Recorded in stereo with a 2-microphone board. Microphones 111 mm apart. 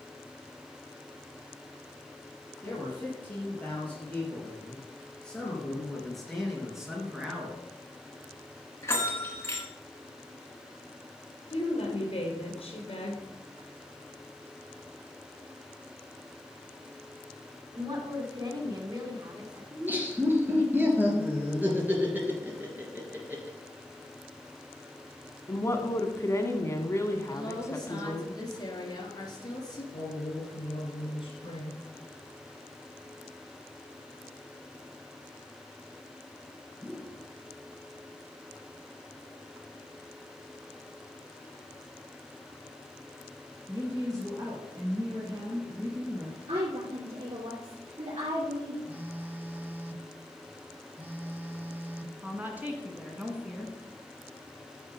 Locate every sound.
2.6 s a man speaking: 20° left (ahead or behind), 5 m; by 7.6 s 10° right (ahead or behind), 2.5 m
8.8 s a bell: 25° left (ahead or behind), 2 m
11.5 s a woman speaking: 55° left (ahead or behind), 3.5 m
17.7 s a woman speaking: 40° right (ahead or behind), 1.8 m
19.7 s laughter: 15° right (ahead or behind), 3 m
25.5 s a woman speaking: 25° left (ahead or behind), 1.0 m
27.2 s a woman speaking: 35° left (ahead or behind), 3 m
29.9 s a woman speaking: 50° left (ahead or behind), 2.5 m
36.8 s a whoosh: 15° right (ahead or behind), 1.9 m
43.7 s a woman speaking: 35° right (ahead or behind), 2 m
46.5 s a woman speaking: 65° right (ahead or behind), 2.5 m
48.9 s a phone buzzing: 15° right (ahead or behind), 0.6 m
52.2 s a woman speaking: 15° right (ahead or behind), 1.9 m